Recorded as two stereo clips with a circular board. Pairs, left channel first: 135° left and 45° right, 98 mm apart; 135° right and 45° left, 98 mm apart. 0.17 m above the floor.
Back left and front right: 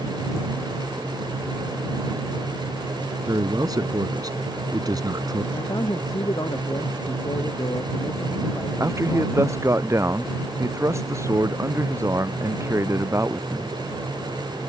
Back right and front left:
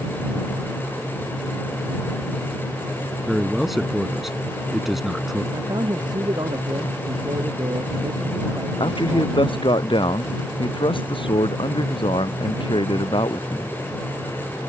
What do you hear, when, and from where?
3.3 s a man speaking: 40° right
5.5 s a man speaking: 90° left
8.8 s a man speaking: 105° right